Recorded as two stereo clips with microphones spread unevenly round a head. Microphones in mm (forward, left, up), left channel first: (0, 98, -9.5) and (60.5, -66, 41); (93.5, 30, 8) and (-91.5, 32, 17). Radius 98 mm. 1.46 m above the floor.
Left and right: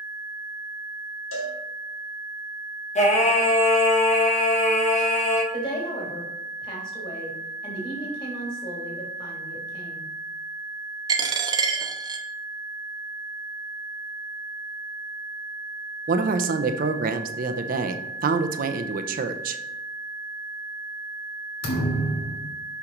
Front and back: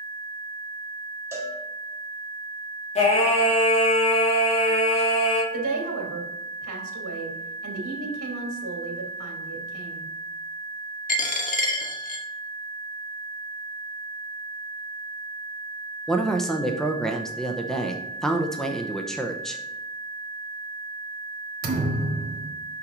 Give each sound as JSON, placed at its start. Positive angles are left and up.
{"t": 1.3, "sound": "a cowbell", "azimuth_deg": 105, "distance_m": 2.0}
{"t": 3.0, "sound": "singing", "azimuth_deg": 55, "distance_m": 2.0}
{"t": 5.5, "sound": "a woman speaking", "azimuth_deg": 180, "distance_m": 3.0}
{"t": 11.1, "sound": "a dropped coin", "azimuth_deg": -35, "distance_m": 0.9}
{"t": 16.1, "sound": "a woman speaking", "azimuth_deg": -90, "distance_m": 0.7}
{"t": 21.6, "sound": "a thud", "azimuth_deg": 140, "distance_m": 1.8}